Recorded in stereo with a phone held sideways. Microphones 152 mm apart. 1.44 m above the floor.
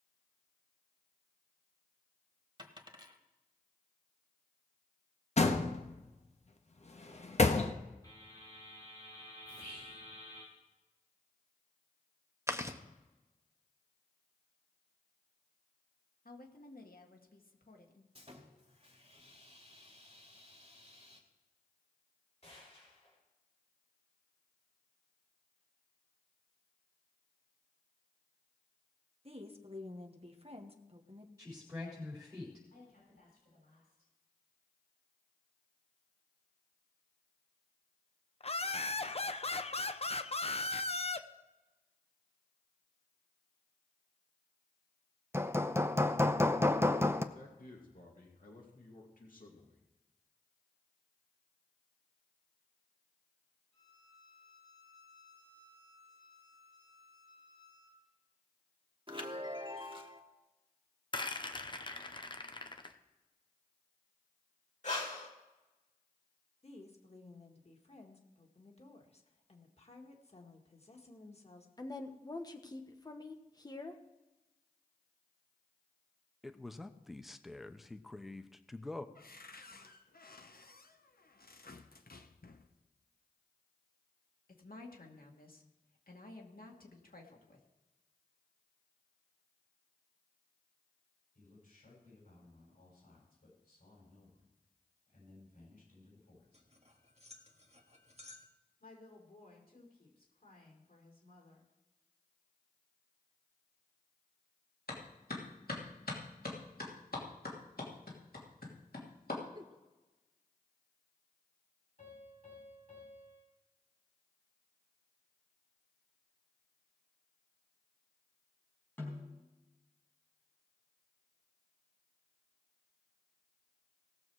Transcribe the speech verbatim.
How Wickham and Lydia were to be supported in... These, believing them to be friends, opened the... She sprang to her feet. I kept the best for the last. Fact is, Bobby, I left New York too suddenly. These, believing them to be friends, opened the doors, and the pirates suddenly possessing themselves. And then, won't you keep it for me, here? It was up these stairs he craved to go. It's my turn now, miss, and I am not to be trifled with. He looked sharply about him on all sides, but saw no one, and then vanished into the forest. My little boy, too, keeps crying for his mother.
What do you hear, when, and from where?
2.6 s a dropped coin: 30° right (ahead or behind), 1.4 m
5.4 s a door slam: 45° left (ahead or behind), 1.0 m
8.0 s a buzzer: 25° left (ahead or behind), 4 m
9.4 s whispering: 85° left, 6.5 m
12.5 s chewing: 20° right (ahead or behind), 0.9 m
16.2 s a woman speaking: 75° left (ahead or behind), 1.7 m
18.1 s sawing: 40° right (ahead or behind), 2 m
22.4 s a gunshot: 45° left (ahead or behind), 4 m
29.2 s a woman speaking: 40° right (ahead or behind), 1.1 m
31.4 s a woman speaking: 10° right (ahead or behind), 4.5 m
32.7 s a woman speaking: 80° left, 6 m
38.4 s laughter: 40° left (ahead or behind), 0.8 m
45.3 s hammering: 15° right (ahead or behind), 0.7 m
47.3 s a man speaking: 70° left (ahead or behind), 2 m
53.7 s a violin: 45° left (ahead or behind), 5.5 m
59.1 s a chime: 35° right (ahead or behind), 1.1 m
61.1 s a rattle: 30° left (ahead or behind), 0.8 m
64.8 s breathing: 50° left (ahead or behind), 2.5 m
66.6 s a woman speaking: 45° left (ahead or behind), 1.7 m
71.8 s a woman speaking: 25° left (ahead or behind), 1.2 m
76.4 s a man speaking: centre (ahead or behind), 0.8 m
79.2 s a cupboard door: 85° left, 1.0 m
84.5 s a woman speaking: 75° left (ahead or behind), 2.0 m
91.3 s a man speaking: 80° left, 7.5 m
96.5 s cutlery clinking: 45° right (ahead or behind), 1.5 m
98.8 s a woman speaking: 75° left (ahead or behind), 5.5 m
104.9 s a clap: 85° left, 3 m
109.5 s a giggle: 30° right (ahead or behind), 1.1 m
112.0 s a piano: 55° left (ahead or behind), 7 m
119.0 s a snare drum: 15° left (ahead or behind), 4 m